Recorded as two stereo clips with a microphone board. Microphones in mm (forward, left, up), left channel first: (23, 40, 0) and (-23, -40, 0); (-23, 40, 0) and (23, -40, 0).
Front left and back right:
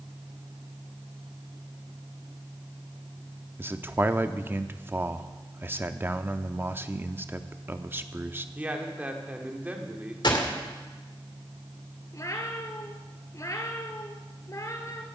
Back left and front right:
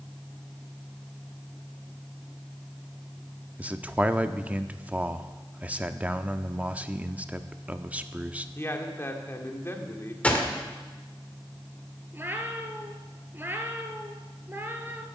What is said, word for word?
As the twilight began to fall, I sat down on the mossy instep of a spruce. Diğerleri de evinde mi dedi?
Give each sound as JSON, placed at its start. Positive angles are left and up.
{"t": 3.6, "sound": "a man speaking", "azimuth_deg": -110, "distance_m": 0.6}
{"t": 8.6, "sound": "a man speaking", "azimuth_deg": 170, "distance_m": 1.7}
{"t": 10.2, "sound": "a gunshot", "azimuth_deg": 45, "distance_m": 2.0}
{"t": 12.1, "sound": "a cat meowing", "azimuth_deg": 5, "distance_m": 1.6}